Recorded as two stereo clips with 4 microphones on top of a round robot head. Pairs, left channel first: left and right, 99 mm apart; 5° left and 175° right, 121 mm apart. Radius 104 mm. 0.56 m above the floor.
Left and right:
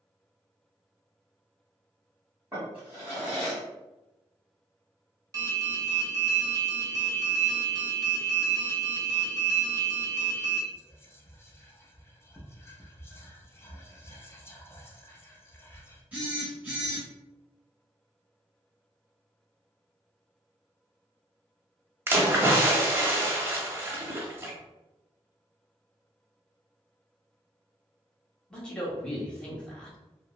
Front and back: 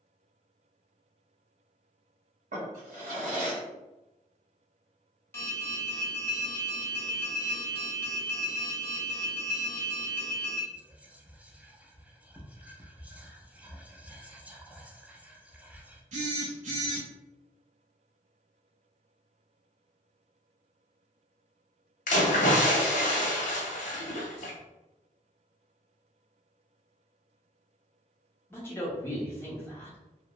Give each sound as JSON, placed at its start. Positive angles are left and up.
{"t": 2.5, "sound": "a drawer", "azimuth_deg": -170, "distance_m": 1.2}
{"t": 5.3, "sound": "an alarm", "azimuth_deg": -60, "distance_m": 0.9}
{"t": 10.7, "sound": "whispering", "azimuth_deg": 120, "distance_m": 0.7}
{"t": 16.1, "sound": "a phone buzzing", "azimuth_deg": -170, "distance_m": 1.0}
{"t": 22.1, "sound": "a splash", "azimuth_deg": -25, "distance_m": 0.6}
{"t": 28.5, "sound": "a man speaking", "azimuth_deg": 25, "distance_m": 1.3}